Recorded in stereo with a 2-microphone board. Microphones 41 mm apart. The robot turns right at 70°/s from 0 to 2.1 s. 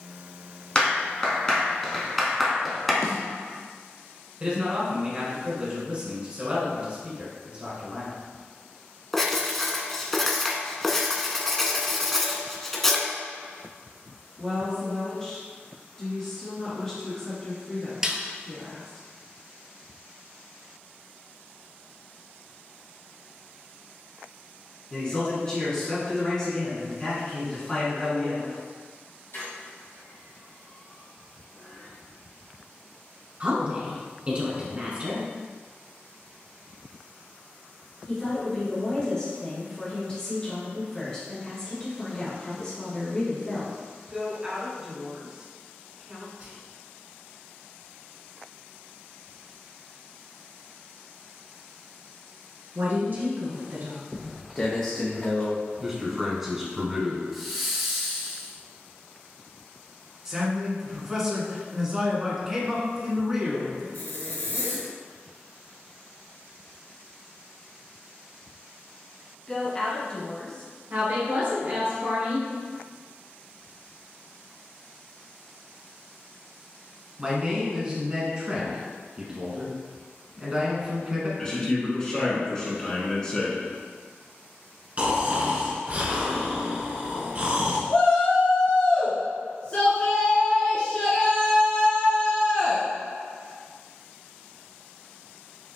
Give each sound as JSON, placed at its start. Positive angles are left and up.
{"t": 0.8, "sound": "a clap", "side_deg": 20, "distance_m": 0.9}
{"t": 3.0, "sound": "a snare drum", "side_deg": 75, "distance_m": 0.7}
{"t": 4.4, "sound": "a man speaking", "side_deg": -30, "distance_m": 1.3}
{"t": 9.1, "sound": "writing", "side_deg": 10, "distance_m": 0.5}
{"t": 14.4, "sound": "a woman speaking", "side_deg": 20, "distance_m": 1.5}
{"t": 18.0, "sound": "a snare drum", "side_deg": -20, "distance_m": 0.7}
{"t": 24.9, "sound": "a man speaking", "side_deg": 20, "distance_m": 1.4}
{"t": 29.3, "sound": "a squeak", "side_deg": 70, "distance_m": 1.5}
{"t": 33.4, "sound": "a woman speaking", "side_deg": -30, "distance_m": 1.1}
{"t": 38.1, "sound": "a woman speaking", "side_deg": 20, "distance_m": 1.4}
{"t": 44.1, "sound": "a woman speaking", "side_deg": -15, "distance_m": 1.0}
{"t": 46.4, "sound": "whispering", "side_deg": -30, "distance_m": 1.8}
{"t": 52.8, "sound": "a woman speaking", "side_deg": -55, "distance_m": 1.7}
{"t": 54.1, "sound": "footsteps", "side_deg": -15, "distance_m": 0.6}
{"t": 55.8, "sound": "a man speaking", "side_deg": -5, "distance_m": 1.0}
{"t": 57.3, "sound": "a hiss", "side_deg": -5, "distance_m": 1.3}
{"t": 60.2, "sound": "a man speaking", "side_deg": -10, "distance_m": 1.2}
{"t": 63.9, "sound": "a zipper", "side_deg": 45, "distance_m": 0.8}
{"t": 69.5, "sound": "a woman speaking", "side_deg": 20, "distance_m": 1.2}
{"t": 70.9, "sound": "a woman speaking", "side_deg": -55, "distance_m": 1.7}
{"t": 77.2, "sound": "a man speaking", "side_deg": -20, "distance_m": 1.4}
{"t": 81.4, "sound": "a man speaking", "side_deg": 20, "distance_m": 1.3}
{"t": 85.0, "sound": "snoring", "side_deg": -35, "distance_m": 1.4}
{"t": 87.9, "sound": "a shout", "side_deg": 35, "distance_m": 1.6}